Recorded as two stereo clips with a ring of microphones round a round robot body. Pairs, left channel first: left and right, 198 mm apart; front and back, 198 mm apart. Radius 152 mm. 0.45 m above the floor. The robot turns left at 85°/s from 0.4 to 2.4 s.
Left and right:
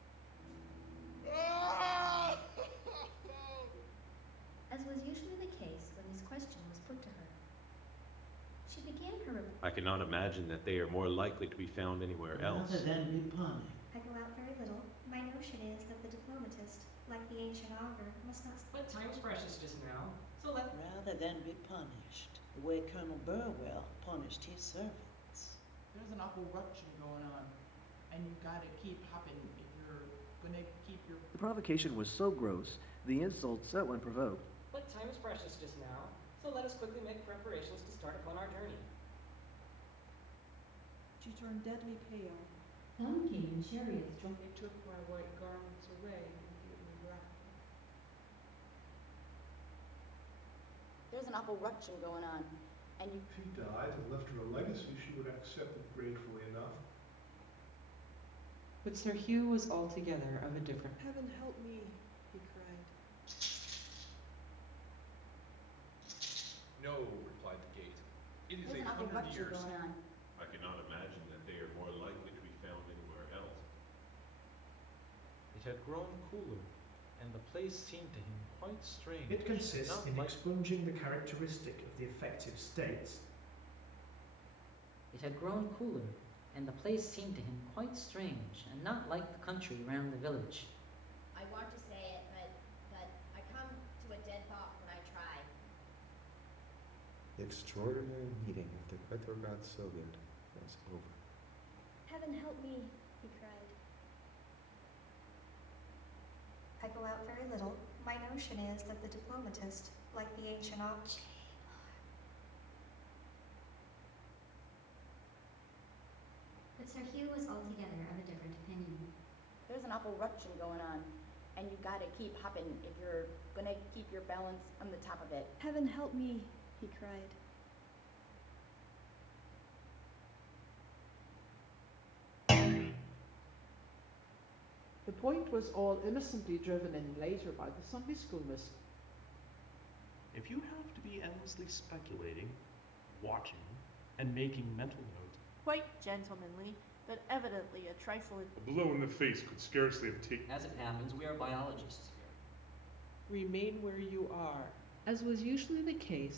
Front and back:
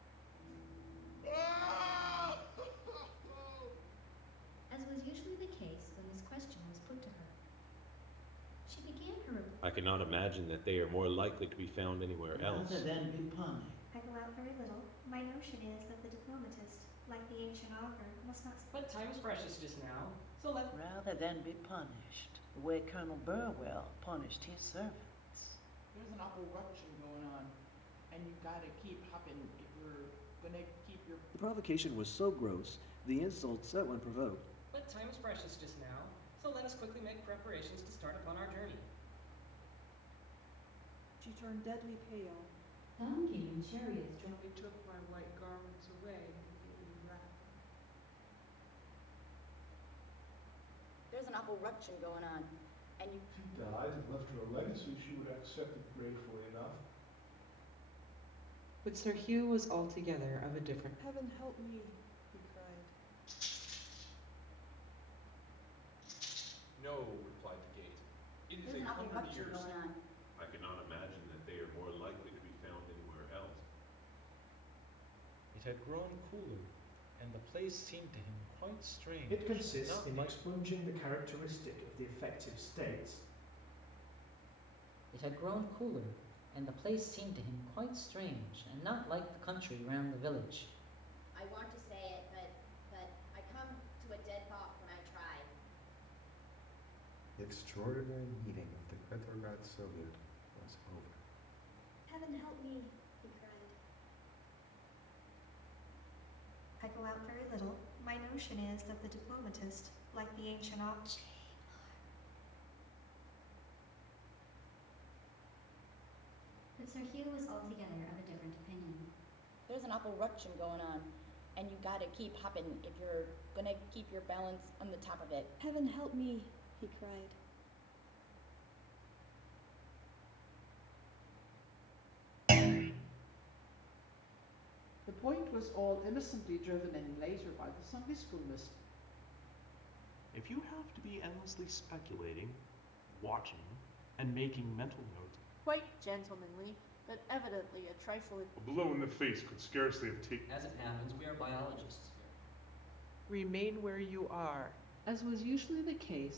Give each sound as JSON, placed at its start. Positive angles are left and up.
{"t": 1.2, "sound": "crying", "azimuth_deg": 55, "distance_m": 1.0}
{"t": 4.7, "sound": "a woman speaking", "azimuth_deg": 15, "distance_m": 3.0}
{"t": 9.6, "sound": "a man speaking", "azimuth_deg": 180, "distance_m": 0.8}
{"t": 12.3, "sound": "a woman speaking", "azimuth_deg": -90, "distance_m": 4.0}
{"t": 13.9, "sound": "a woman speaking", "azimuth_deg": -45, "distance_m": 8.5}
{"t": 18.7, "sound": "a man speaking", "azimuth_deg": -90, "distance_m": 5.5}
{"t": 20.7, "sound": "a woman speaking", "azimuth_deg": 75, "distance_m": 1.1}
{"t": 25.9, "sound": "a woman speaking", "azimuth_deg": -95, "distance_m": 3.0}
{"t": 31.3, "sound": "a man speaking", "azimuth_deg": 15, "distance_m": 0.8}
{"t": 34.7, "sound": "a man speaking", "azimuth_deg": -150, "distance_m": 2.5}
{"t": 41.2, "sound": "a woman speaking", "azimuth_deg": -115, "distance_m": 1.2}
{"t": 43.0, "sound": "a woman speaking", "azimuth_deg": -120, "distance_m": 3.5}
{"t": 44.4, "sound": "a woman speaking", "azimuth_deg": -35, "distance_m": 7.0}
{"t": 51.1, "sound": "a woman speaking", "azimuth_deg": 20, "distance_m": 1.6}
{"t": 53.3, "sound": "a man speaking", "azimuth_deg": -65, "distance_m": 7.5}
{"t": 58.9, "sound": "a woman speaking", "azimuth_deg": -130, "distance_m": 1.6}
{"t": 61.0, "sound": "a woman speaking", "azimuth_deg": -70, "distance_m": 1.8}
{"t": 63.3, "sound": "a rattle", "azimuth_deg": -30, "distance_m": 5.0}
{"t": 66.8, "sound": "a man speaking", "azimuth_deg": -70, "distance_m": 2.5}
{"t": 68.7, "sound": "a woman speaking", "azimuth_deg": -40, "distance_m": 4.5}
{"t": 70.4, "sound": "a man speaking", "azimuth_deg": -35, "distance_m": 5.0}
{"t": 75.5, "sound": "a man speaking", "azimuth_deg": -170, "distance_m": 1.2}
{"t": 79.3, "sound": "a man speaking", "azimuth_deg": -65, "distance_m": 4.0}
{"t": 85.1, "sound": "a man speaking", "azimuth_deg": -165, "distance_m": 1.4}
{"t": 91.3, "sound": "a woman speaking", "azimuth_deg": -35, "distance_m": 5.5}
{"t": 97.4, "sound": "a man speaking", "azimuth_deg": -40, "distance_m": 2.0}
{"t": 102.1, "sound": "a woman speaking", "azimuth_deg": -5, "distance_m": 3.5}
{"t": 106.8, "sound": "a woman speaking", "azimuth_deg": 15, "distance_m": 3.5}
{"t": 111.0, "sound": "whispering", "azimuth_deg": -10, "distance_m": 2.0}
{"t": 116.8, "sound": "a woman speaking", "azimuth_deg": -85, "distance_m": 6.0}
{"t": 119.7, "sound": "a woman speaking", "azimuth_deg": 160, "distance_m": 1.0}
{"t": 125.6, "sound": "a woman speaking", "azimuth_deg": -170, "distance_m": 0.7}
{"t": 132.5, "sound": "a clunk", "azimuth_deg": 180, "distance_m": 1.3}
{"t": 135.1, "sound": "a woman speaking", "azimuth_deg": -10, "distance_m": 1.3}
{"t": 140.3, "sound": "a woman speaking", "azimuth_deg": 45, "distance_m": 1.5}
{"t": 145.7, "sound": "a woman speaking", "azimuth_deg": -35, "distance_m": 1.0}
{"t": 148.6, "sound": "a man speaking", "azimuth_deg": -90, "distance_m": 1.2}
{"t": 150.5, "sound": "a man speaking", "azimuth_deg": 0, "distance_m": 5.0}
{"t": 153.3, "sound": "a woman speaking", "azimuth_deg": 95, "distance_m": 0.8}
{"t": 155.1, "sound": "a woman speaking", "azimuth_deg": -115, "distance_m": 1.0}